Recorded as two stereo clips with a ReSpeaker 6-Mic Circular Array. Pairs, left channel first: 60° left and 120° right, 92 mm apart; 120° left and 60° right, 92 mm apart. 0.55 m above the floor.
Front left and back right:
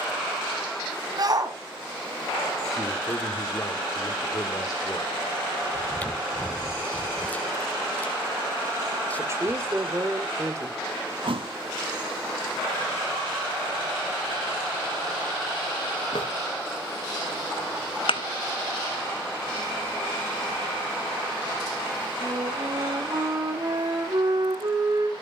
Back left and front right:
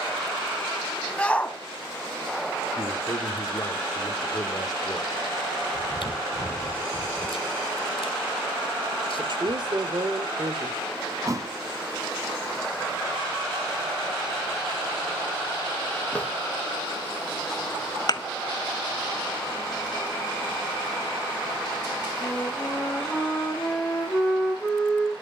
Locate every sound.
1.2 s a shout: 165° right, 3.5 m
2.8 s a man speaking: 90° left, 1.7 m
5.7 s chewing: 130° left, 2.5 m
9.2 s a woman speaking: 70° right, 2 m
11.2 s a thud: 110° right, 1.2 m
16.1 s a drawer: 45° left, 9 m
18.1 s a thud: 75° left, 1.4 m
22.2 s a flute: 160° right, 5 m